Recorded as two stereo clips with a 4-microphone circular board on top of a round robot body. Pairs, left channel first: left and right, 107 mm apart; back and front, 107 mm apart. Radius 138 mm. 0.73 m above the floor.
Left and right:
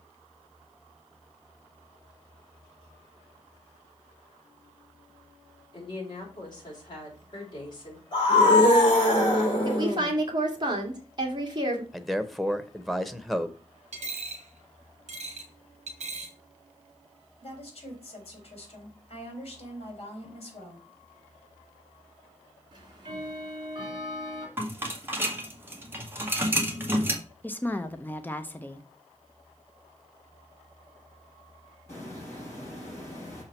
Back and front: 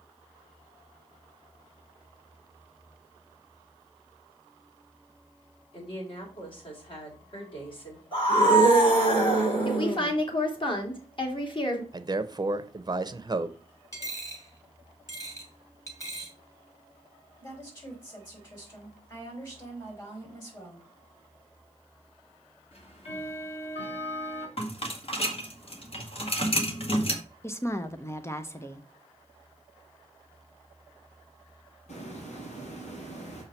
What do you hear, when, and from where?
5.7 s a woman speaking: 140° left, 4 m
8.1 s a scream: 135° left, 4.5 m
9.7 s a woman speaking: 140° right, 2.5 m
11.9 s a man speaking: straight ahead, 1.1 m
13.9 s a dropped coin: 115° right, 1.8 m
17.4 s a woman speaking: 125° left, 3.5 m
22.7 s ticking: 145° right, 2 m
24.6 s a rattle: 160° right, 2.0 m
27.4 s a woman speaking: 145° left, 1.0 m
31.9 s a hiss: 160° left, 4.5 m